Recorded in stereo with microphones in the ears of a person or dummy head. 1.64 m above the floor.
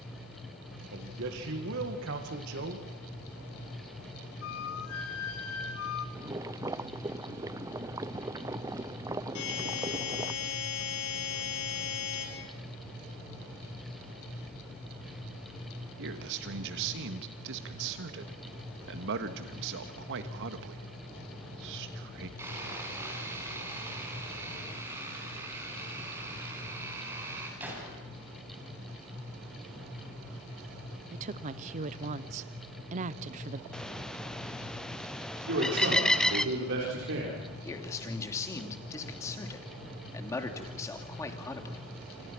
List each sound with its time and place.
0.9 s a man speaking: 60° right (ahead or behind), 2 m
4.4 s a flute: 80° left, 2 m
6.2 s boiling: 20° right (ahead or behind), 0.6 m
9.3 s a buzzer: 75° left (ahead or behind), 9 m
16.0 s a man speaking: 70° right (ahead or behind), 1.7 m
22.4 s sawing: 15° right (ahead or behind), 6 m
27.6 s a gunshot: 10° right (ahead or behind), 9 m
31.1 s a woman speaking: 45° right (ahead or behind), 0.7 m
33.7 s a bird: 5° left (ahead or behind), 0.6 m
35.5 s a man speaking: 80° right, 4.5 m
37.6 s a man speaking: 20° left (ahead or behind), 3 m